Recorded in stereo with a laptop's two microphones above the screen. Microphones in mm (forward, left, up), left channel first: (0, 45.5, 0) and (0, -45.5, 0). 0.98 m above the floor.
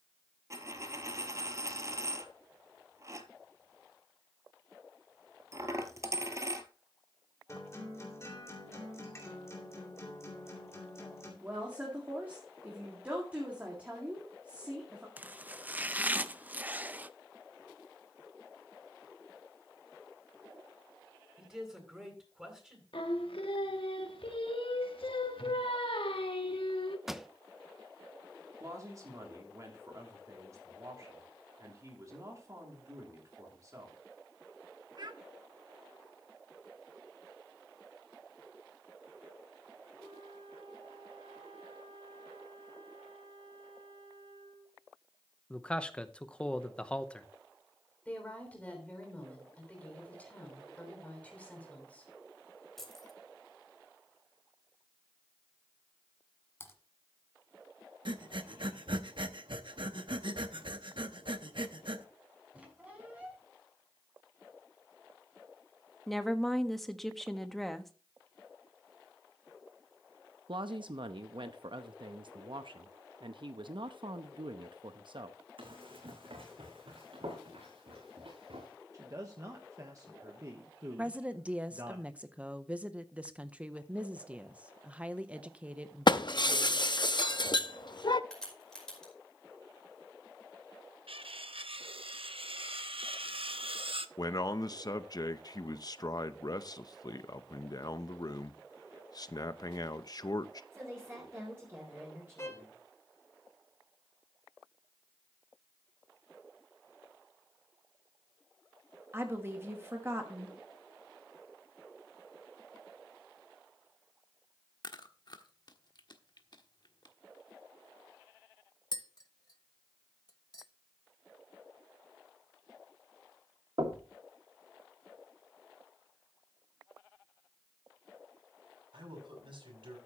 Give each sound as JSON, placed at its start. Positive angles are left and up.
{"t": 0.5, "sound": "a dropped coin", "side_deg": -35, "distance_m": 1.3}
{"t": 7.5, "sound": "a guitar", "side_deg": 30, "distance_m": 2.5}
{"t": 11.4, "sound": "a woman speaking", "side_deg": -15, "distance_m": 2.0}
{"t": 15.2, "sound": "chopping", "side_deg": -20, "distance_m": 0.6}
{"t": 21.4, "sound": "a man speaking", "side_deg": -10, "distance_m": 9.0}
{"t": 22.9, "sound": "singing", "side_deg": 70, "distance_m": 1.0}
{"t": 27.1, "sound": "a pop", "side_deg": -5, "distance_m": 0.7}
{"t": 28.6, "sound": "a woman speaking", "side_deg": -40, "distance_m": 3.0}
{"t": 35.0, "sound": "a child speaking", "side_deg": -55, "distance_m": 1.3}
{"t": 40.0, "sound": "a flute", "side_deg": -80, "distance_m": 4.0}
{"t": 45.5, "sound": "a man speaking", "side_deg": 15, "distance_m": 0.8}
{"t": 48.0, "sound": "a woman speaking", "side_deg": 15, "distance_m": 3.5}
{"t": 52.8, "sound": "keys jangling", "side_deg": 5, "distance_m": 3.0}
{"t": 56.6, "sound": "typing on a keyboard", "side_deg": 30, "distance_m": 1.5}
{"t": 58.0, "sound": "breathing", "side_deg": -60, "distance_m": 0.8}
{"t": 62.5, "sound": "a squeak", "side_deg": -15, "distance_m": 6.0}
{"t": 66.1, "sound": "a woman speaking", "side_deg": 0, "distance_m": 1.4}
{"t": 70.5, "sound": "a woman speaking", "side_deg": -60, "distance_m": 0.8}
{"t": 75.6, "sound": "running footsteps", "side_deg": -70, "distance_m": 3.0}
{"t": 78.9, "sound": "a man speaking", "side_deg": -35, "distance_m": 1.1}
{"t": 81.0, "sound": "a woman speaking", "side_deg": -15, "distance_m": 0.7}
{"t": 86.1, "sound": "breaking glass", "side_deg": 55, "distance_m": 0.5}
{"t": 88.3, "sound": "a crack", "side_deg": 5, "distance_m": 4.5}
{"t": 91.1, "sound": "cutlery clinking", "side_deg": -85, "distance_m": 0.6}
{"t": 94.2, "sound": "a man speaking", "side_deg": 45, "distance_m": 0.7}
{"t": 100.7, "sound": "a woman speaking", "side_deg": -20, "distance_m": 4.0}
{"t": 102.4, "sound": "a violin", "side_deg": 30, "distance_m": 2.0}
{"t": 109.1, "sound": "a woman speaking", "side_deg": -25, "distance_m": 1.3}
{"t": 114.8, "sound": "chewing", "side_deg": 50, "distance_m": 1.3}
{"t": 118.9, "sound": "tapping", "side_deg": 45, "distance_m": 0.9}
{"t": 123.8, "sound": "knocking", "side_deg": -75, "distance_m": 2.0}
{"t": 128.9, "sound": "a man speaking", "side_deg": -65, "distance_m": 6.5}